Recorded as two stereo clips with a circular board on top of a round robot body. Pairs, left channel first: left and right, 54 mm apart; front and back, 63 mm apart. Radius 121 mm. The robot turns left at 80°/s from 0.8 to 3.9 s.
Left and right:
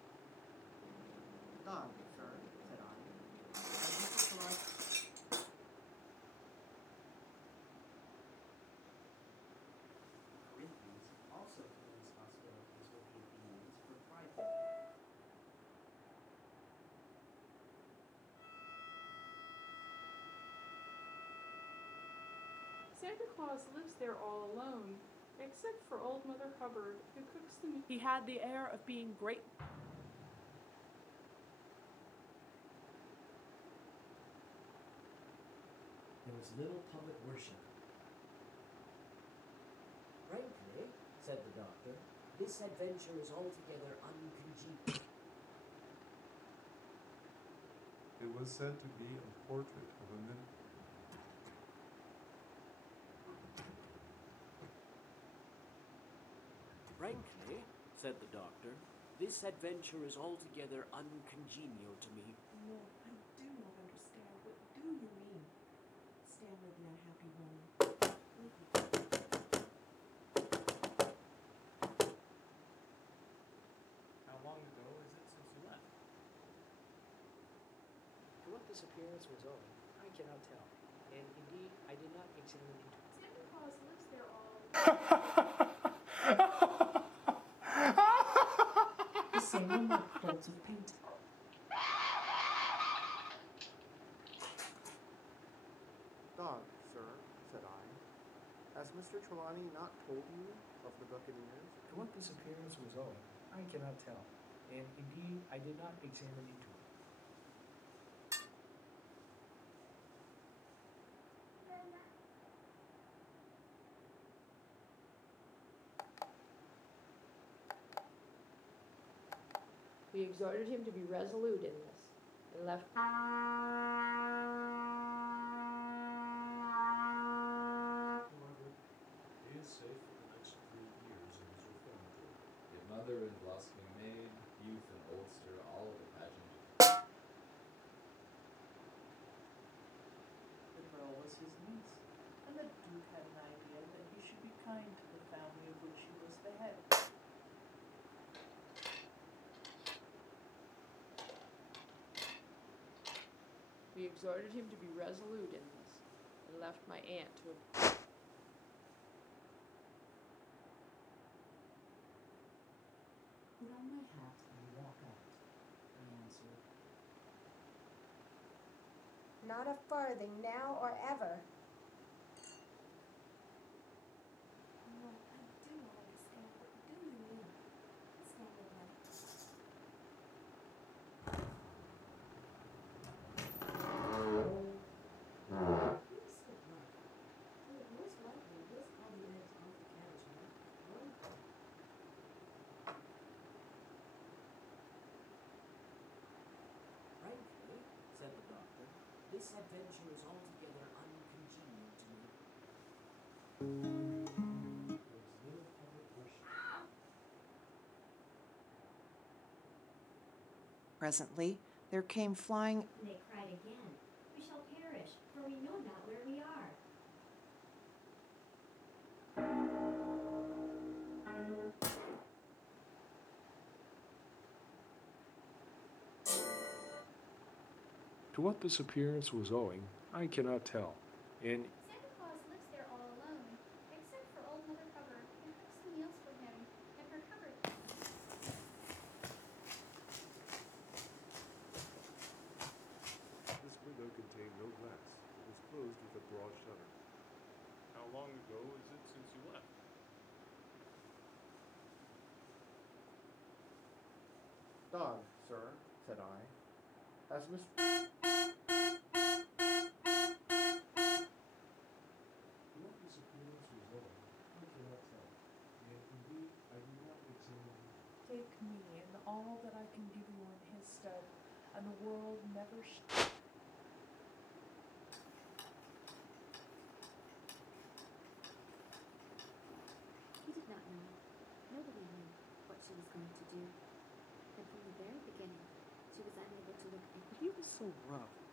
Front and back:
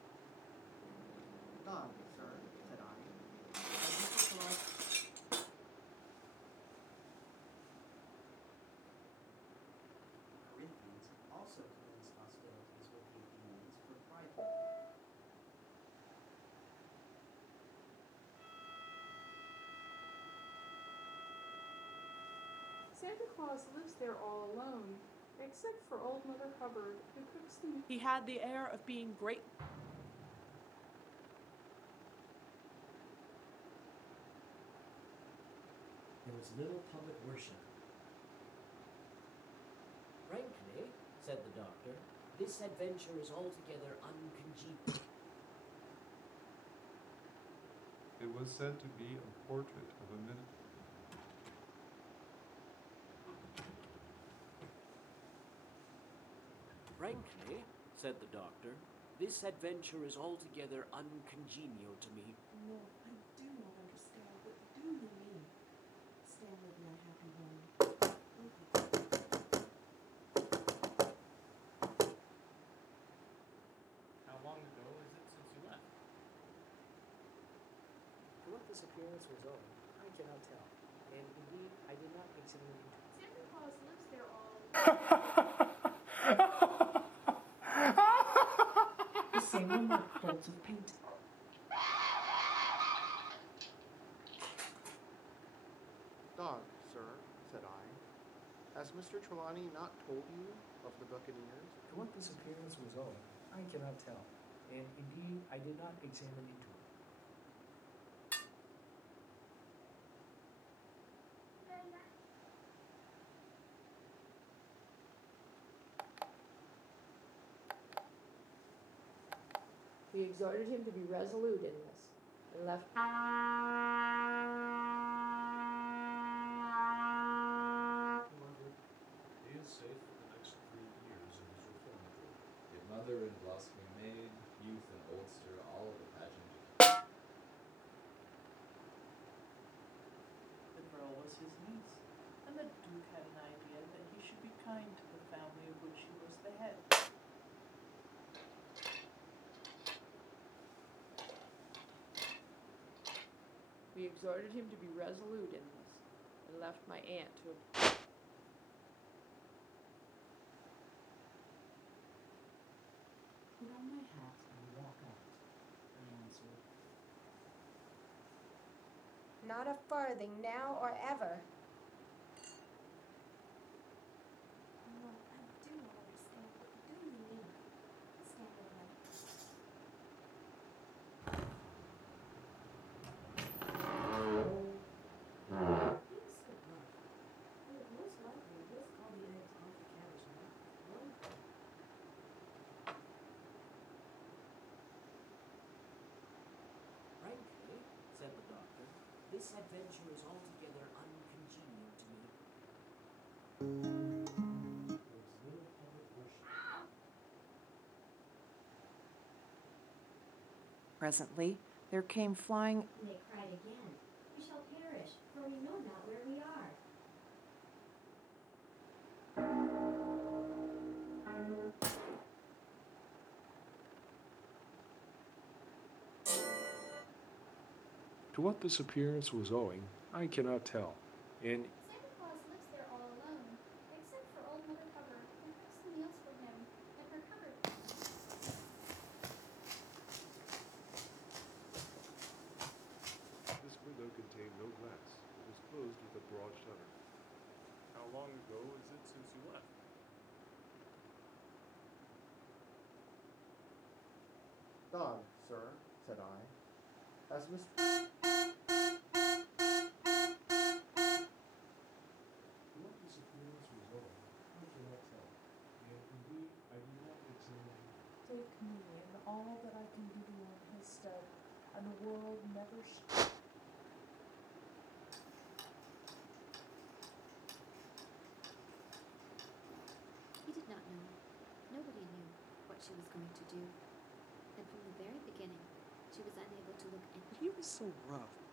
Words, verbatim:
"Done, sir," said I. "I just look like..." Corinthians also feels hostilities with the Athenians for prideful. Santa Claus lives there all alone, except for Old Mother Hubbard, who cooks the meal. He had the air of being great. There was little public worship. "Frankly," said the doctor, "this adventure is altogether uncongenial." It was said to be a portrait of a minister. "Frankly," said the doctor, "this adventure is altogether uncongenial to me." No, I do not understand. What do you mean? Stanley and unhappy woman. How long ago is it since you left? For what this appearance was owing, I cannot tell. And indeed, I did not examine into it. Santa Claus lives there all the same amount bolts of paint. "Done, sir," said I. "Has Mister Trelawney not told you of the Buccaneers?" For what this appearance was owing, I cannot tell. And indeed, I did not examine into it. We exhorted him to be resolute in this, and left. However, he is safe for the next three years in his reformatory. Yet mother and blossoming maid, youth and oldster, all of the pageant. The girl was his niece, and the Duke had an idea that he should be kind to the family of which he was the head. We exhorted him to be resolute in this, and left my aunt to... "Put on my hat and walk out," I answered. "Not a farthing now or ever." No, I do not understand. What do you mean? Stand with me. "Frankly," said the doctor, "this adventure is altogether uncongenial to me." There was little public worship. Presently, there came flying. They cried again, "We shall perish, for we know not where we are." To what this appearance was owing, I cannot tell. And Santa Claus lives there all alone, except for Old Mother Hubbard, who cooks the meals for him in her cupboard. This window contained no glass. It was closed with a broad shutter. How long ago is it since you left? "Done, sir," said I. "As Mister What this appearance was owing, I cannot tell. And indeed, I do not examine it. Take me and all that I can give you on his stead, and the world never shall. He did not know. Nobody knew what she was going to do. And from the very beginning, she was unable to look at him. He was so rough.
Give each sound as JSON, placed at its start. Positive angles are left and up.
{"t": 1.6, "sound": "a man speaking", "azimuth_deg": 5, "distance_m": 5.5}
{"t": 3.5, "sound": "dishes clattering", "azimuth_deg": -95, "distance_m": 3.0}
{"t": 10.3, "sound": "a man speaking", "azimuth_deg": 145, "distance_m": 8.5}
{"t": 14.4, "sound": "a piano", "azimuth_deg": 5, "distance_m": 1.8}
{"t": 18.4, "sound": "a violin", "azimuth_deg": 115, "distance_m": 3.5}
{"t": 22.9, "sound": "a woman speaking", "azimuth_deg": -20, "distance_m": 2.0}
{"t": 27.9, "sound": "a woman speaking", "azimuth_deg": -75, "distance_m": 1.2}
{"t": 29.6, "sound": "an explosion", "azimuth_deg": 155, "distance_m": 7.5}
{"t": 36.2, "sound": "a man speaking", "azimuth_deg": 130, "distance_m": 8.0}
{"t": 40.3, "sound": "a man speaking", "azimuth_deg": -90, "distance_m": 3.0}
{"t": 44.9, "sound": "a splash", "azimuth_deg": 0, "distance_m": 3.5}
{"t": 48.2, "sound": "a man speaking", "azimuth_deg": -115, "distance_m": 2.5}
{"t": 50.5, "sound": "a drawer", "azimuth_deg": -90, "distance_m": 4.0}
{"t": 57.0, "sound": "a man speaking", "azimuth_deg": 130, "distance_m": 1.2}
{"t": 62.5, "sound": "a woman speaking", "azimuth_deg": 155, "distance_m": 8.5}
{"t": 67.8, "sound": "knocking", "azimuth_deg": 180, "distance_m": 1.4}
{"t": 74.3, "sound": "a man speaking", "azimuth_deg": 120, "distance_m": 3.0}
{"t": 78.4, "sound": "a man speaking", "azimuth_deg": 160, "distance_m": 2.0}
{"t": 83.1, "sound": "a woman speaking", "azimuth_deg": 110, "distance_m": 4.5}
{"t": 84.7, "sound": "laughter", "azimuth_deg": -35, "distance_m": 0.9}
{"t": 89.3, "sound": "a woman speaking", "azimuth_deg": -110, "distance_m": 4.5}
{"t": 91.0, "sound": "a scream", "azimuth_deg": 165, "distance_m": 6.5}
{"t": 94.2, "sound": "tearing paper", "azimuth_deg": 110, "distance_m": 6.0}
{"t": 96.4, "sound": "a man speaking", "azimuth_deg": -105, "distance_m": 1.5}
{"t": 101.9, "sound": "a man speaking", "azimuth_deg": -45, "distance_m": 3.5}
{"t": 108.3, "sound": "dishes clattering", "azimuth_deg": -65, "distance_m": 2.0}
{"t": 111.6, "sound": "a child speaking", "azimuth_deg": -120, "distance_m": 4.5}
{"t": 116.0, "sound": "an alarm clock", "azimuth_deg": 115, "distance_m": 0.7}
{"t": 120.1, "sound": "a woman speaking", "azimuth_deg": -155, "distance_m": 1.5}
{"t": 123.0, "sound": "a trumpet", "azimuth_deg": 90, "distance_m": 3.0}
{"t": 128.3, "sound": "a man speaking", "azimuth_deg": 115, "distance_m": 8.5}
{"t": 132.7, "sound": "a man speaking", "azimuth_deg": 140, "distance_m": 9.0}
{"t": 136.8, "sound": "a snare drum", "azimuth_deg": -75, "distance_m": 0.7}
{"t": 140.8, "sound": "a woman speaking", "azimuth_deg": -125, "distance_m": 4.5}
{"t": 146.9, "sound": "breaking glass", "azimuth_deg": -95, "distance_m": 0.8}
{"t": 148.3, "sound": "a dropped coin", "azimuth_deg": 170, "distance_m": 7.0}
{"t": 153.9, "sound": "a woman speaking", "azimuth_deg": -150, "distance_m": 1.3}
{"t": 157.7, "sound": "a whoosh", "azimuth_deg": 80, "distance_m": 0.6}
{"t": 163.6, "sound": "a woman speaking", "azimuth_deg": 115, "distance_m": 10.0}
{"t": 169.4, "sound": "a woman speaking", "azimuth_deg": 85, "distance_m": 2.5}
{"t": 172.4, "sound": "a clink", "azimuth_deg": 110, "distance_m": 7.5}
{"t": 174.8, "sound": "a woman speaking", "azimuth_deg": 140, "distance_m": 5.5}
{"t": 179.0, "sound": "writing", "azimuth_deg": 110, "distance_m": 5.5}
{"t": 181.2, "sound": "a door slam", "azimuth_deg": 115, "distance_m": 3.5}
{"t": 186.0, "sound": "a woman speaking", "azimuth_deg": 115, "distance_m": 6.5}
{"t": 191.2, "sound": "a drawer", "azimuth_deg": -95, "distance_m": 1.4}
{"t": 197.2, "sound": "a man speaking", "azimuth_deg": -130, "distance_m": 4.0}
{"t": 203.6, "sound": "a guitar", "azimuth_deg": 140, "distance_m": 0.6}
{"t": 205.1, "sound": "a man speaking", "azimuth_deg": 170, "distance_m": 6.0}
{"t": 206.4, "sound": "a shout", "azimuth_deg": 140, "distance_m": 6.5}
{"t": 211.0, "sound": "a woman speaking", "azimuth_deg": -155, "distance_m": 0.9}
{"t": 212.9, "sound": "a woman speaking", "azimuth_deg": 140, "distance_m": 8.5}
{"t": 219.4, "sound": "a piano", "azimuth_deg": -160, "distance_m": 0.9}
{"t": 221.8, "sound": "a gunshot", "azimuth_deg": 130, "distance_m": 3.5}
{"t": 226.2, "sound": "a chime", "azimuth_deg": 125, "distance_m": 9.5}
{"t": 228.3, "sound": "a man speaking", "azimuth_deg": 50, "distance_m": 1.0}
{"t": 231.8, "sound": "a woman speaking", "azimuth_deg": 170, "distance_m": 3.0}
{"t": 237.6, "sound": "running footsteps", "azimuth_deg": 155, "distance_m": 0.6}
{"t": 243.6, "sound": "a man speaking", "azimuth_deg": 65, "distance_m": 1.3}
{"t": 247.9, "sound": "a man speaking", "azimuth_deg": 150, "distance_m": 2.0}
{"t": 254.9, "sound": "a man speaking", "azimuth_deg": -25, "distance_m": 2.5}
{"t": 257.8, "sound": "an alarm", "azimuth_deg": 145, "distance_m": 3.0}
{"t": 262.7, "sound": "a man speaking", "azimuth_deg": 140, "distance_m": 9.0}
{"t": 268.2, "sound": "a woman speaking", "azimuth_deg": -15, "distance_m": 2.5}
{"t": 273.1, "sound": "a whoosh", "azimuth_deg": 175, "distance_m": 0.6}
{"t": 275.1, "sound": "ticking", "azimuth_deg": 145, "distance_m": 4.5}
{"t": 280.5, "sound": "a woman speaking", "azimuth_deg": -90, "distance_m": 1.7}
{"t": 287.3, "sound": "a woman speaking", "azimuth_deg": 90, "distance_m": 0.9}